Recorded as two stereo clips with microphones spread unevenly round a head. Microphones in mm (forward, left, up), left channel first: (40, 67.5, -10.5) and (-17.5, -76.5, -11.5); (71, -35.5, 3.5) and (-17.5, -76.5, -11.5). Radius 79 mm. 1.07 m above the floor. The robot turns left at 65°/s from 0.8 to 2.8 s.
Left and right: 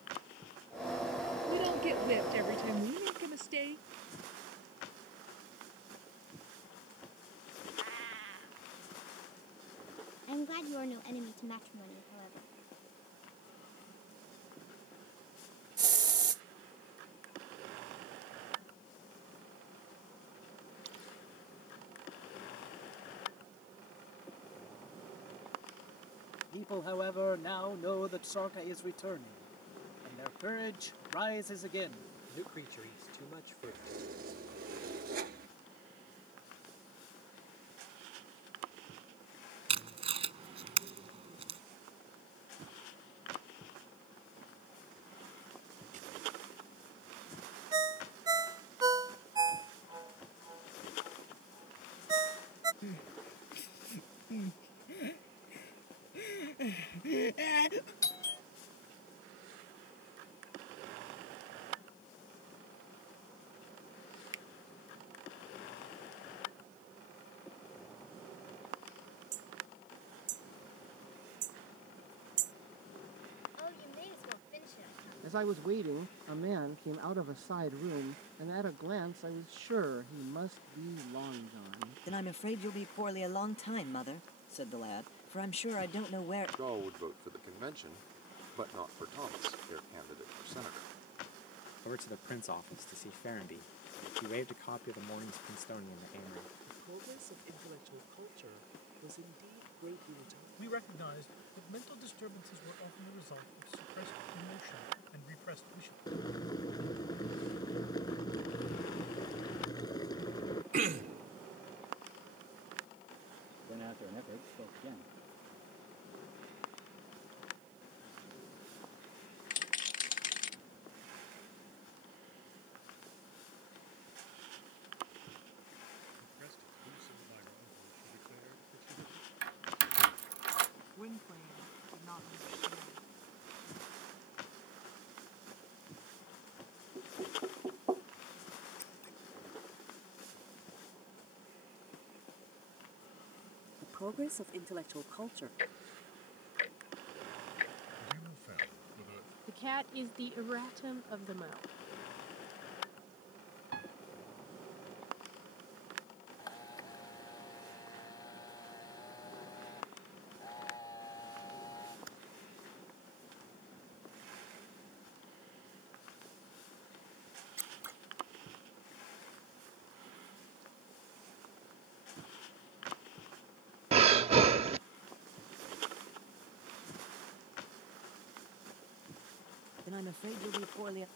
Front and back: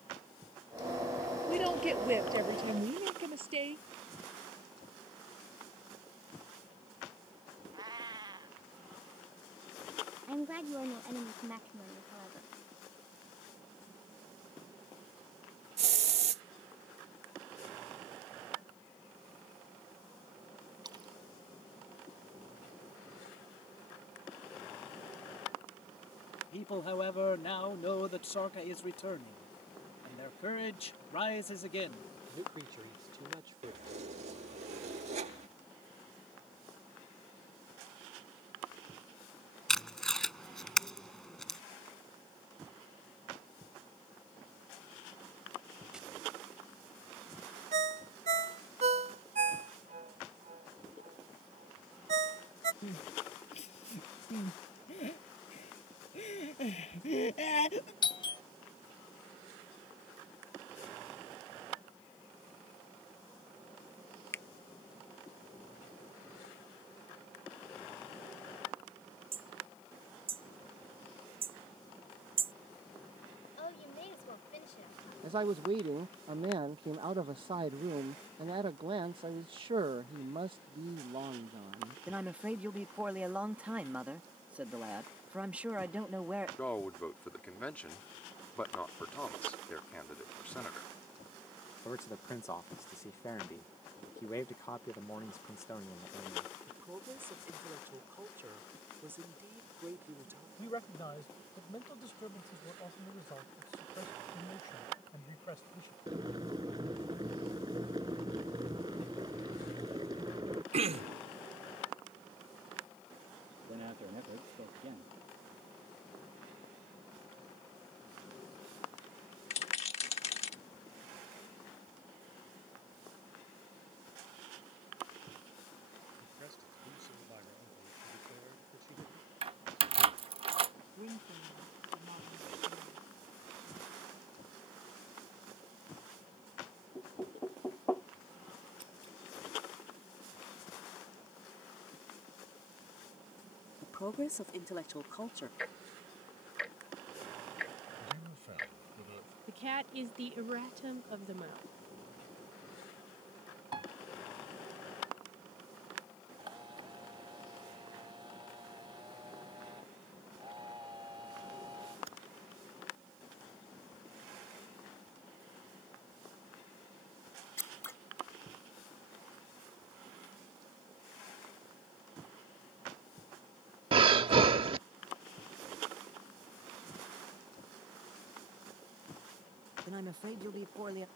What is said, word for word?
We don't get whipped every time we make a mistake. I'm glad you are no enemy to matrimony, however. People, however, now know that Sorka is returning, and their courage rises again. The creature eats too much food. As I was waiting, a man came out of a side room, and at a glance I was sure he must be Long John. Then I'm afraid you'll be poorly a long time, Mother, said the lad, for I'm sure I don't know where... Shaw would vote for the convention, but not for Thomas, their candidate for senator. Over to the Prince office to see Ferrenby. He waved a copy of the morning's Princetonian at Amy. The progress of intellectual culture was indeed greatly retarded. We recognized that mental disturbances were often the result of suppressed emotion and repressed wishes. Then after an effort, spoke again. Progress of intellectual culture. The cat is the erratum of the mouth. I'm afraid you'll be poorly...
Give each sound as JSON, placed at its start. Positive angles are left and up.
{"t": 1.5, "sound": "a woman speaking", "azimuth_deg": -45}
{"t": 7.7, "sound": "a cat meowing", "azimuth_deg": -110}
{"t": 10.3, "sound": "a woman speaking", "azimuth_deg": 125}
{"t": 15.8, "sound": "a hiss", "azimuth_deg": 180}
{"t": 20.8, "sound": "a splash", "azimuth_deg": -110}
{"t": 26.5, "sound": "a man speaking", "azimuth_deg": 0}
{"t": 32.3, "sound": "a man speaking", "azimuth_deg": 140}
{"t": 33.6, "sound": "keys jangling", "azimuth_deg": -150}
{"t": 39.7, "sound": "tape being pulled", "azimuth_deg": -60}
{"t": 45.9, "sound": "tapping", "azimuth_deg": -70}
{"t": 47.7, "sound": "a ringtone", "azimuth_deg": 180}
{"t": 52.8, "sound": "crying", "azimuth_deg": 45}
{"t": 58.0, "sound": "a doorbell", "azimuth_deg": 5}
{"t": 64.3, "sound": "a finger snap", "azimuth_deg": -45}
{"t": 69.3, "sound": "hammering", "azimuth_deg": -130}
{"t": 73.6, "sound": "a woman speaking", "azimuth_deg": 35}
{"t": 75.2, "sound": "a man speaking", "azimuth_deg": -125}
{"t": 82.1, "sound": "a man speaking", "azimuth_deg": 125}
{"t": 86.6, "sound": "a man speaking", "azimuth_deg": -50}
{"t": 91.8, "sound": "a man speaking", "azimuth_deg": 100}
{"t": 96.7, "sound": "a woman speaking", "azimuth_deg": -85}
{"t": 100.6, "sound": "a man speaking", "azimuth_deg": 90}
{"t": 106.1, "sound": "boiling", "azimuth_deg": 135}
{"t": 110.7, "sound": "throat clearing", "azimuth_deg": -155}
{"t": 113.7, "sound": "a man speaking", "azimuth_deg": -170}
{"t": 119.5, "sound": "a rattle", "azimuth_deg": 30}
{"t": 126.2, "sound": "a man speaking", "azimuth_deg": -100}
{"t": 129.4, "sound": "keys jangling", "azimuth_deg": -125}
{"t": 130.9, "sound": "a woman speaking", "azimuth_deg": 155}
{"t": 136.9, "sound": "knocking", "azimuth_deg": -50}
{"t": 138.8, "sound": "scissors", "azimuth_deg": 145}
{"t": 143.8, "sound": "a woman speaking", "azimuth_deg": -35}
{"t": 145.6, "sound": "ticking", "azimuth_deg": 100}
{"t": 148.0, "sound": "a man speaking", "azimuth_deg": -140}
{"t": 149.5, "sound": "a woman speaking", "azimuth_deg": 180}
{"t": 153.7, "sound": "a piano", "azimuth_deg": -115}
{"t": 156.4, "sound": "a camera shutter", "azimuth_deg": 140}
{"t": 162.1, "sound": "typing on a keyboard", "azimuth_deg": -150}
{"t": 167.6, "sound": "scissors", "azimuth_deg": -35}
{"t": 173.9, "sound": "breathing", "azimuth_deg": -150}
{"t": 179.9, "sound": "a man speaking", "azimuth_deg": -165}